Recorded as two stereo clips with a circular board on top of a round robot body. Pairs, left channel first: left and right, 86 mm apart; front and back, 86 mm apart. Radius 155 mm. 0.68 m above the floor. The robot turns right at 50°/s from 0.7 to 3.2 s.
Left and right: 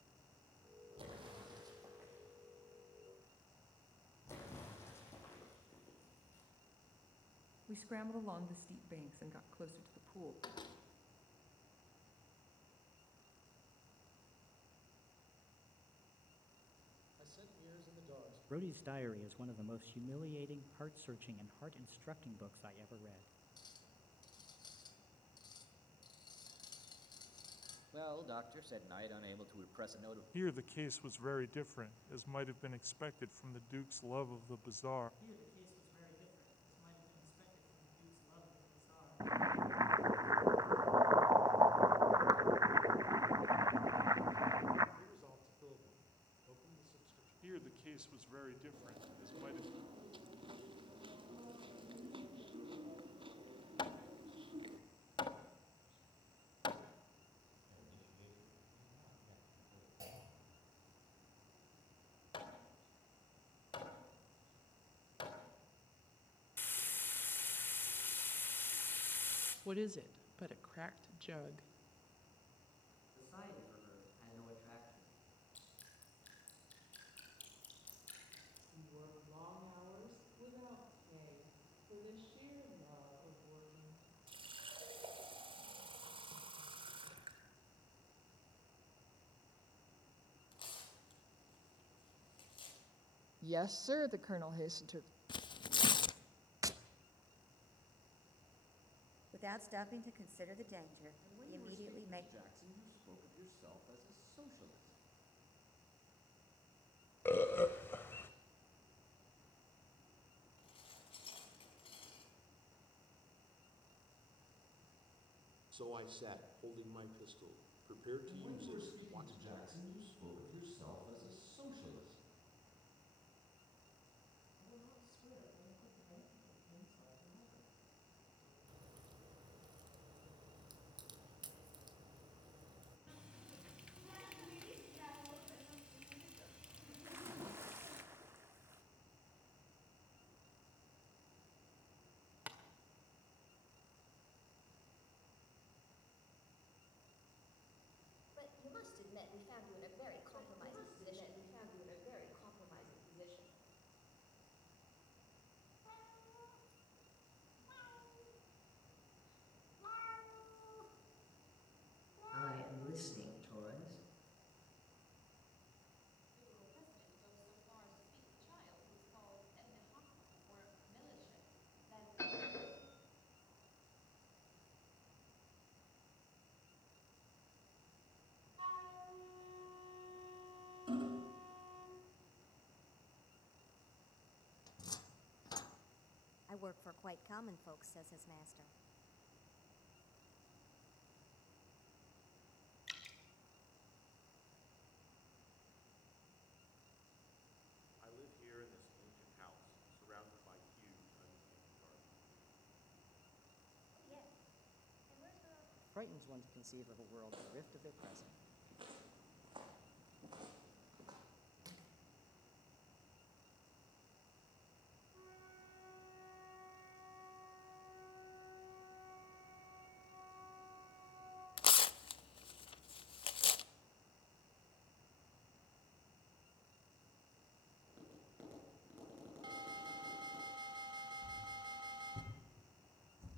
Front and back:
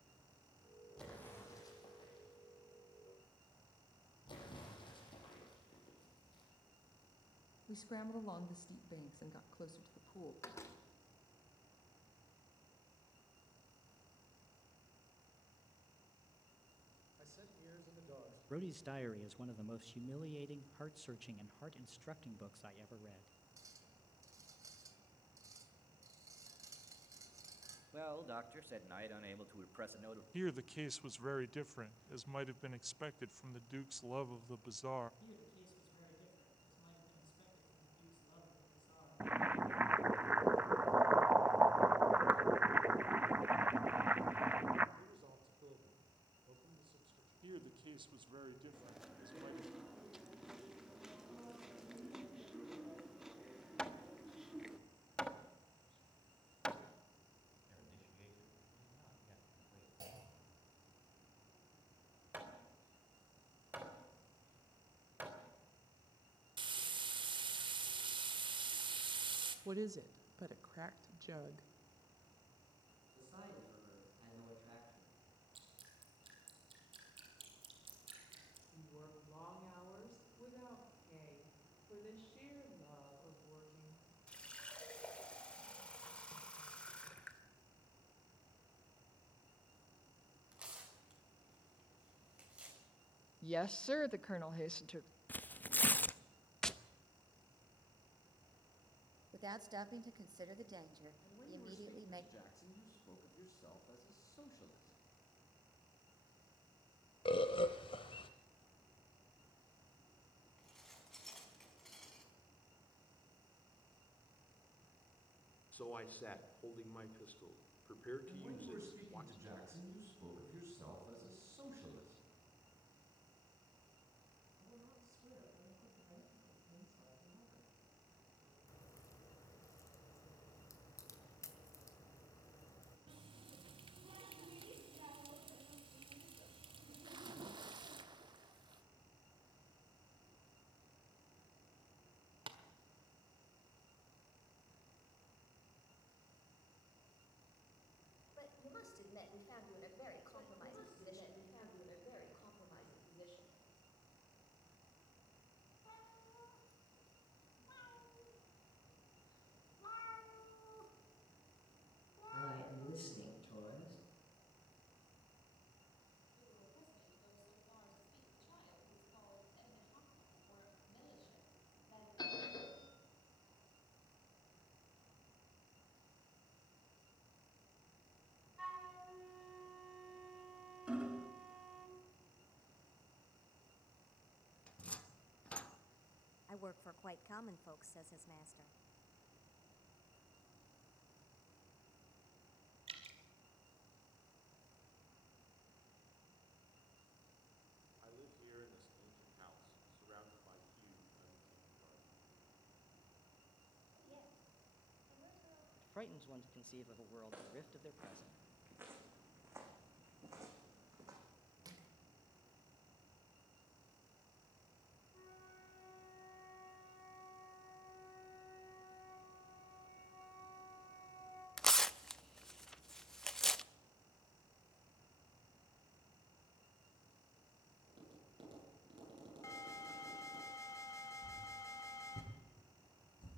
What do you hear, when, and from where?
1.0 s an explosion: 85° right, 5.5 m; by 6.5 s 30° left, 5.5 m
7.7 s a woman speaking: 25° right, 1.2 m
10.4 s a door slam: 55° left, 2 m
17.2 s a man speaking: 125° right, 3.5 m
18.5 s a man speaking: 95° right, 0.9 m
23.6 s a clink: 125° left, 2.5 m
27.9 s a man speaking: 120° right, 1.5 m
30.3 s a man speaking: 95° left, 0.5 m
35.2 s a man speaking: 25° left, 9.5 m
39.2 s boiling: 115° right, 0.9 m
45.0 s a man speaking: 170° right, 2.5 m
47.4 s a man speaking: 170° right, 1.6 m
48.7 s chewing: 95° right, 1.5 m
53.8 s hammering: 80° left, 1.5 m
57.7 s a man speaking: 95° right, 5.5 m
60.0 s a clunk: 140° right, 5 m
62.3 s hammering: 110° left, 4 m
66.6 s frying: 155° left, 1.9 m
69.7 s a woman speaking: 165° right, 1.0 m
73.2 s a man speaking: 160° left, 8.5 m
75.5 s dripping: 165° left, 4.5 m
78.7 s a woman speaking: 70° right, 4 m
84.3 s a running tap: 80° right, 1.9 m
90.5 s tearing paper: 105° left, 5.5 m
93.4 s a woman speaking: 75° right, 0.6 m
95.3 s tearing paper: 70° left, 0.7 m
96.6 s tapping: 80° right, 1.0 m
99.3 s a woman speaking: 150° right, 1.4 m
101.2 s a man speaking: 45° right, 2.5 m
107.2 s a bird: 25° left, 0.7 m
110.6 s dishes clattering: 85° left, 4 m
115.7 s a man speaking: 75° right, 2 m
118.3 s a man speaking: 130° right, 5.5 m
124.6 s a woman speaking: 130° left, 9.5 m
128.7 s a crack: 55° right, 1.8 m
133.1 s a running tap: 170° right, 0.8 m
137.0 s a splash: 150° right, 1.6 m
142.5 s tapping: 160° right, 1.7 m
148.4 s a woman speaking: 50° left, 4 m
150.3 s a woman speaking: 30° left, 3.5 m
155.8 s a cat meowing: 45° left, 3 m
162.3 s a man speaking: 5° left, 9 m
166.4 s a woman speaking: 15° left, 8.5 m
172.2 s a bell: 35° left, 3 m
178.6 s a flute: 95° right, 4.5 m
180.9 s hammering: 100° right, 1.6 m
184.7 s a cupboard door: 70° left, 1.4 m
186.5 s a woman speaking: 50° left, 0.8 m
192.9 s dripping: straight behind, 0.7 m
198.0 s a man speaking: 155° left, 3.5 m
203.9 s a woman speaking: 170° right, 5 m
205.8 s a man speaking: 70° right, 1.3 m
207.3 s footsteps: 110° right, 4.5 m; by 211.2 s 130° right, 3 m
211.7 s crushing: 135° right, 2.5 m
215.1 s a flute: 40° right, 9 m
221.6 s tearing paper: 85° left, 0.6 m
227.9 s tapping: 160° right, 9 m
229.4 s an alarm: 55° right, 3 m
231.2 s a whoosh: 30° right, 7.5 m